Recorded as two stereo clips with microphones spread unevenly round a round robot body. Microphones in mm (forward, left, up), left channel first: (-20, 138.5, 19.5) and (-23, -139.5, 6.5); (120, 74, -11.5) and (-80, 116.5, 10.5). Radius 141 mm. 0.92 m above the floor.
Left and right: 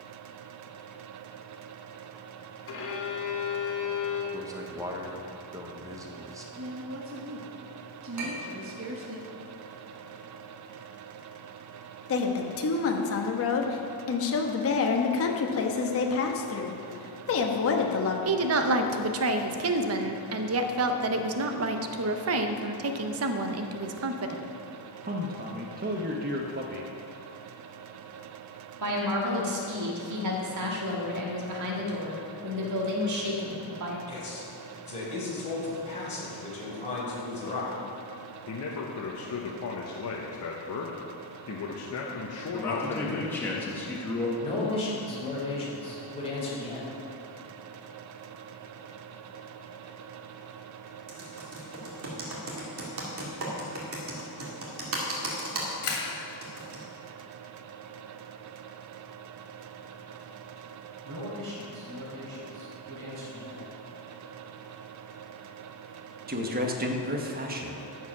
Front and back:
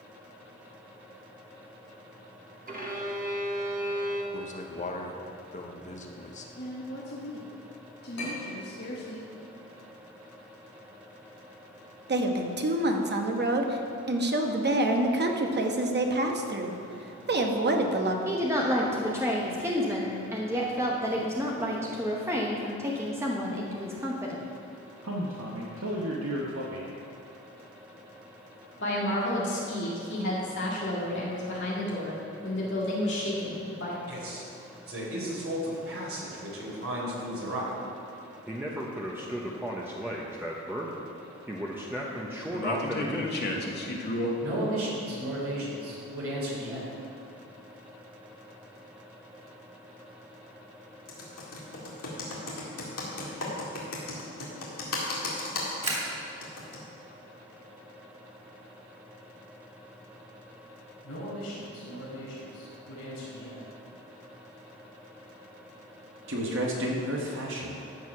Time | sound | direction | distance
2.7 | a violin | 125° left | 1.5 m
4.3 | a man speaking | 20° right | 0.9 m
6.5 | a woman speaking | 55° right | 1.0 m
8.2 | a clink | 65° right | 1.5 m
12.1 | a woman speaking | 130° left | 1.2 m
18.2 | a woman speaking | 110° right | 0.8 m
25.0 | a man speaking | 150° right | 0.7 m
28.8 | a woman speaking | 60° right | 1.8 m
34.1 | a man speaking | 155° left | 3.5 m
38.5 | a man speaking | 85° left | 1.0 m
42.5 | a man speaking | 5° left | 1.6 m
44.4 | a man speaking | 160° left | 4 m
51.1 | typing on a keyboard | 45° right | 1.8 m
55.8 | a camera shutter | 115° left | 3 m
61.0 | a man speaking | 40° right | 4 m
66.3 | a man speaking | 145° right | 1.0 m